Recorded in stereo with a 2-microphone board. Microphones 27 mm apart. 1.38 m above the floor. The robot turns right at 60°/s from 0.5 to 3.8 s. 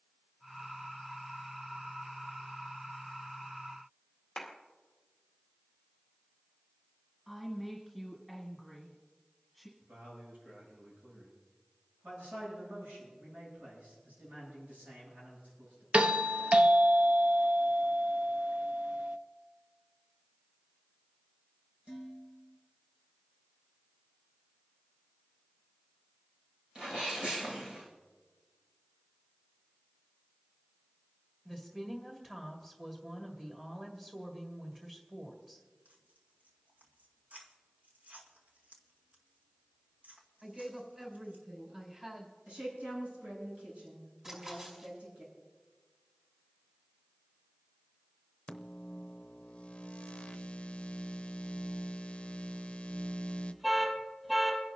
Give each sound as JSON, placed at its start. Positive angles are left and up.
{"t": 4.4, "sound": "a clap", "side_deg": 10, "distance_m": 2.0}
{"t": 7.3, "sound": "a woman speaking", "side_deg": 0, "distance_m": 1.6}
{"t": 9.8, "sound": "a man speaking", "side_deg": -80, "distance_m": 6.5}
{"t": 12.0, "sound": "a man speaking", "side_deg": -90, "distance_m": 8.5}
{"t": 15.9, "sound": "a doorbell", "side_deg": -35, "distance_m": 0.6}
{"t": 21.9, "sound": "dishes clattering", "side_deg": -55, "distance_m": 6.0}
{"t": 26.8, "sound": "a sneeze", "side_deg": -40, "distance_m": 6.5}
{"t": 31.4, "sound": "a woman speaking", "side_deg": -20, "distance_m": 2.0}
{"t": 35.9, "sound": "tearing paper", "side_deg": -75, "distance_m": 2.0}
{"t": 40.4, "sound": "a woman speaking", "side_deg": -25, "distance_m": 5.0}
{"t": 42.5, "sound": "a woman speaking", "side_deg": -55, "distance_m": 7.5}
{"t": 44.2, "sound": "a splash", "side_deg": -20, "distance_m": 5.0}
{"t": 48.5, "sound": "a microwave", "side_deg": 50, "distance_m": 0.6}
{"t": 53.6, "sound": "an alarm", "side_deg": -10, "distance_m": 3.0}